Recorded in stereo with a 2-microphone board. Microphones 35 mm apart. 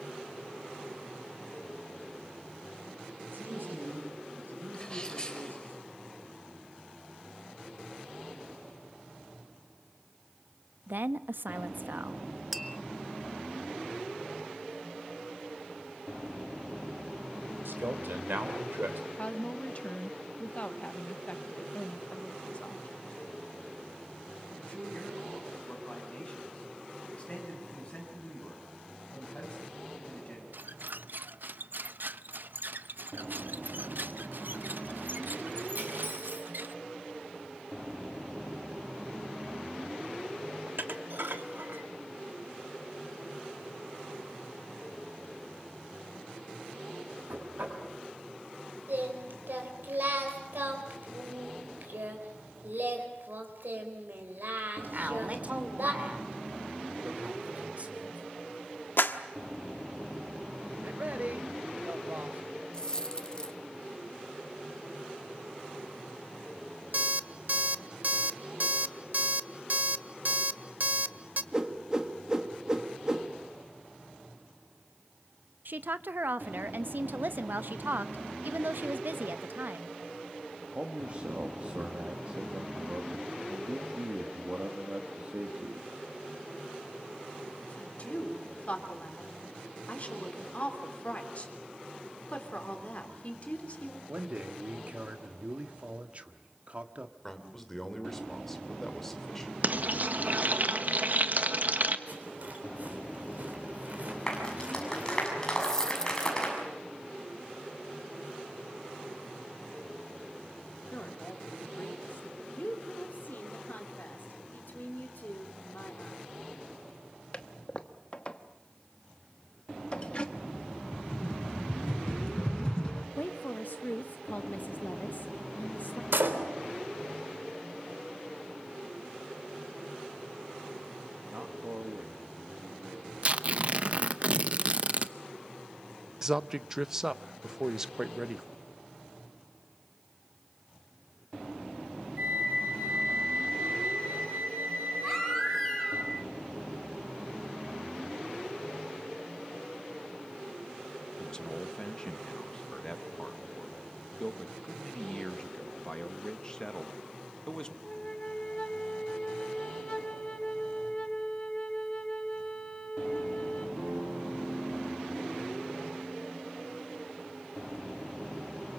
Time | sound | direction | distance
3.3 | a man speaking | 85° right | 6.5 m
4.7 | a sneeze | 25° left (ahead or behind) | 5.5 m
10.9 | a woman speaking | 70° right (ahead or behind) | 0.8 m
12.5 | tapping | centre (ahead or behind) | 0.9 m
17.6 | a man speaking | 85° right | 3 m
19.2 | a woman speaking | 35° left (ahead or behind) | 0.8 m
24.6 | a man speaking | 35° left (ahead or behind) | 6.5 m
30.5 | a squeak | 65° right (ahead or behind) | 0.5 m
35.8 | cutlery clinking | 70° right (ahead or behind) | 5.5 m
40.7 | dishes clattering | 85° right | 1.3 m
47.3 | knocking | 65° right (ahead or behind) | 6 m
48.9 | singing | 70° right (ahead or behind) | 3.5 m
54.9 | a man speaking | 40° right (ahead or behind) | 2.5 m
59.0 | a clap | 75° left (ahead or behind) | 1.3 m
60.8 | a man speaking | 50° right (ahead or behind) | 0.8 m
62.7 | a dropped coin | 30° left (ahead or behind) | 1.1 m
66.9 | an alarm clock | 55° right (ahead or behind) | 0.7 m
71.5 | a whoosh | 20° right (ahead or behind) | 1.7 m
75.7 | a woman speaking | 70° right (ahead or behind) | 0.7 m
80.7 | a man speaking | 45° right (ahead or behind) | 1.8 m
87.7 | a woman speaking | 40° left (ahead or behind) | 3.5 m
94.1 | a man speaking | 40° right (ahead or behind) | 1.4 m
97.2 | a man speaking | 10° left (ahead or behind) | 2.5 m
99.6 | frying | 55° right (ahead or behind) | 1.1 m
102.1 | a rattle | 55° right (ahead or behind) | 4 m
104.3 | a clap | 25° left (ahead or behind) | 7 m
105.6 | a dropped coin | 20° left (ahead or behind) | 0.8 m
110.9 | a man speaking | 60° left (ahead or behind) | 2.5 m
112.4 | a woman speaking | 60° left (ahead or behind) | 3 m
117.3 | a toilet flushing | 35° left (ahead or behind) | 1.2 m
120.4 | a rattle | 30° left (ahead or behind) | 2 m
123.2 | a woman speaking | 55° left (ahead or behind) | 0.6 m
126.1 | a door slam | 85° right | 3 m
131.3 | a man speaking | 50° right (ahead or behind) | 1.5 m
133.2 | tearing paper | 40° right (ahead or behind) | 0.7 m
136.2 | a man speaking | 15° right (ahead or behind) | 0.6 m
142.2 | a flute | 60° right (ahead or behind) | 6 m
145.0 | a baby crying | 15° left (ahead or behind) | 4 m
151.2 | a man speaking | 20° left (ahead or behind) | 1.0 m
157.8 | a flute | 30° left (ahead or behind) | 1.4 m
163.8 | a guitar | 5° right (ahead or behind) | 9.5 m